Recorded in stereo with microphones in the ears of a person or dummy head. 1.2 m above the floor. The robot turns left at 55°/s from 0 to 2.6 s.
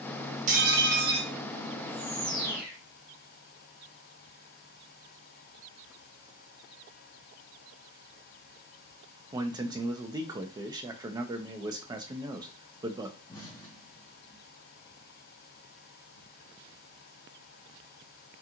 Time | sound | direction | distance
0.5 | dishes clattering | 40° right | 1.9 m
1.8 | a bird | 120° right | 2.5 m
9.3 | a man speaking | 25° right (ahead or behind) | 0.6 m
13.3 | an explosion | 15° left (ahead or behind) | 2.5 m